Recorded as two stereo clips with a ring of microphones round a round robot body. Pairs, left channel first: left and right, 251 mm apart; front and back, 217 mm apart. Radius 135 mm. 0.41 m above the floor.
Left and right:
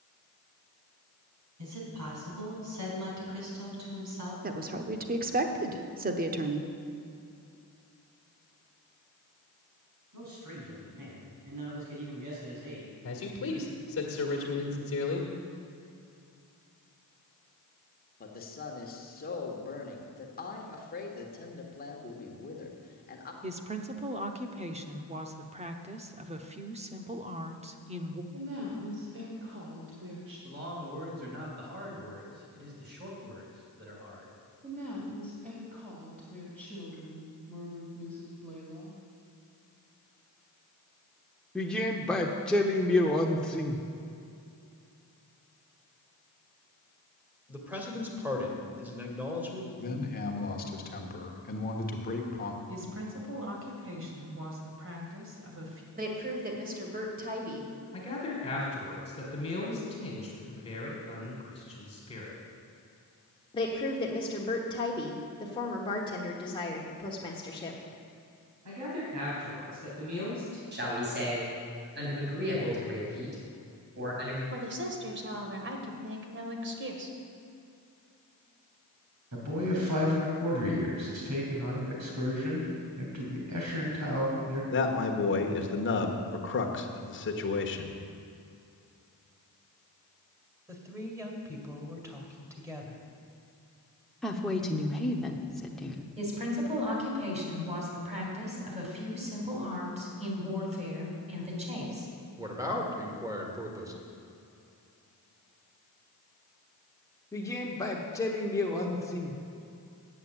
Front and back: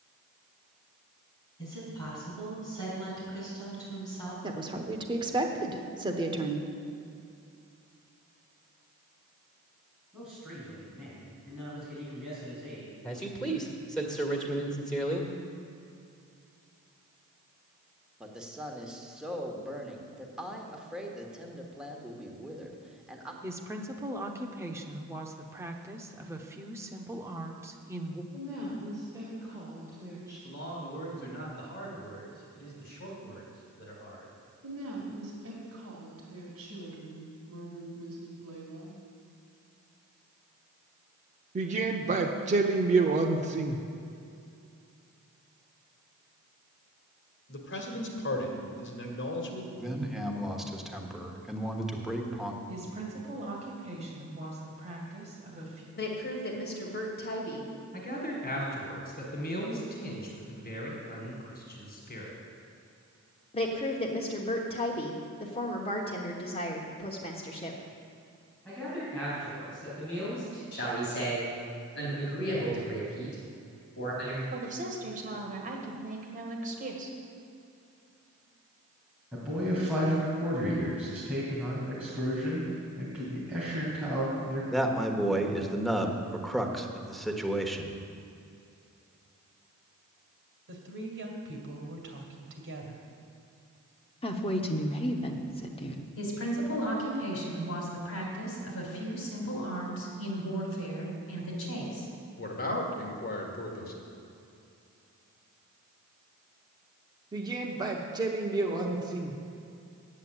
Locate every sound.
1.6 s a woman speaking: 75° right, 4 m
4.4 s a woman speaking: 120° right, 1.0 m
10.1 s a man speaking: 95° right, 4.5 m
13.0 s a man speaking: 85° left, 1.8 m
18.2 s a man speaking: 95° left, 1.5 m
23.4 s a woman speaking: 115° right, 0.8 m
28.3 s a woman speaking: 105° right, 2.0 m
30.4 s a man speaking: 45° right, 3.5 m
34.6 s a woman speaking: 150° right, 2 m
41.5 s a man speaking: 175° left, 0.8 m
47.5 s a man speaking: 10° right, 1.9 m
49.8 s a man speaking: 90° left, 1.4 m
52.7 s a woman speaking: 120° right, 2.5 m
56.0 s a woman speaking: 40° right, 2 m
57.9 s a man speaking: 25° left, 2.0 m
63.5 s a woman speaking: 35° left, 1.3 m
68.7 s a man speaking: 85° right, 4 m
70.7 s a man speaking: 45° right, 3.5 m
74.5 s a woman speaking: 125° right, 1.7 m
79.3 s a man speaking: 95° right, 2.5 m
84.7 s a man speaking: 90° left, 1.2 m
90.7 s a woman speaking: 165° right, 2.5 m
94.2 s a woman speaking: 5° left, 0.8 m
96.2 s a woman speaking: 25° right, 3 m
102.4 s a man speaking: 20° right, 1.7 m
107.3 s a man speaking: 145° left, 1.1 m